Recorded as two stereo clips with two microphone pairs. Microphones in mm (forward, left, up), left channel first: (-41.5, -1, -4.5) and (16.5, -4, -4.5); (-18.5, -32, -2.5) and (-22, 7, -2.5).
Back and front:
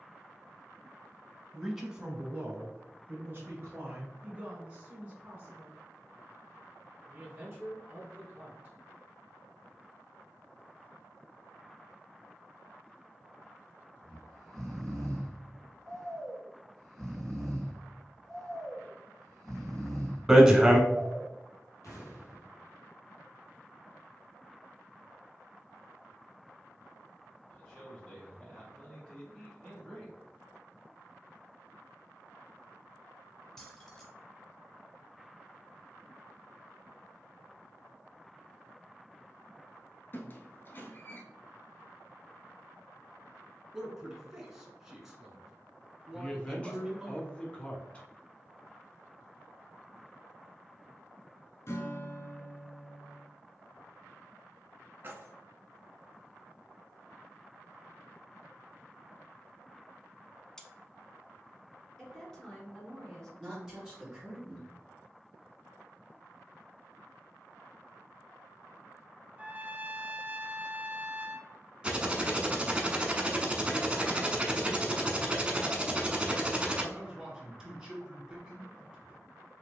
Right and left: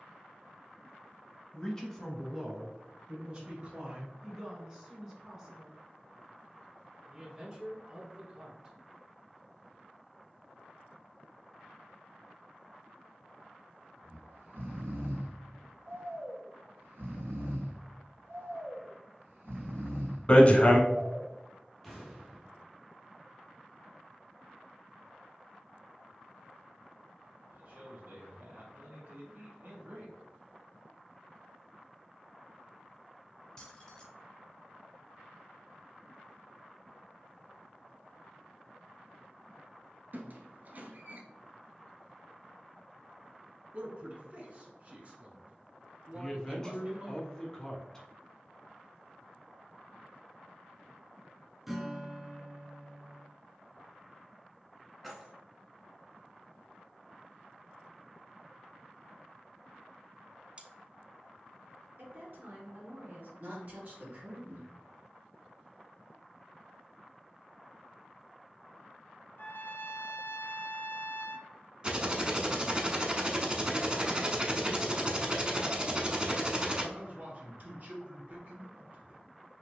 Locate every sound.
1.5 s a man speaking: 95° right, 1.0 m; by 4.1 s 45° left, 2.0 m
4.2 s a woman speaking: 45° left, 1.8 m
7.1 s a man speaking: 45° left, 1.8 m
14.0 s snoring: 95° left, 1.3 m
20.3 s hammering: 80° right, 0.9 m
21.8 s an explosion: 170° right, 1.9 m
27.5 s a man speaking: 100° left, 1.6 m
33.6 s keys jangling: 110° right, 1.1 m
40.1 s a squeak: 135° left, 0.9 m
43.7 s a man speaking: 75° left, 1.3 m
46.1 s a man speaking: 140° right, 1.1 m
51.7 s a guitar: straight behind, 0.8 m
55.0 s keys jangling: 15° left, 1.1 m
60.6 s cutlery clinking: 110° left, 0.6 m
62.0 s a woman speaking: 100° left, 2.5 m
63.4 s a woman speaking: 75° left, 2.0 m
69.4 s a trumpet: 65° right, 0.5 m
71.8 s typing on a keyboard: 55° left, 0.9 m
76.9 s a man speaking: 70° left, 1.9 m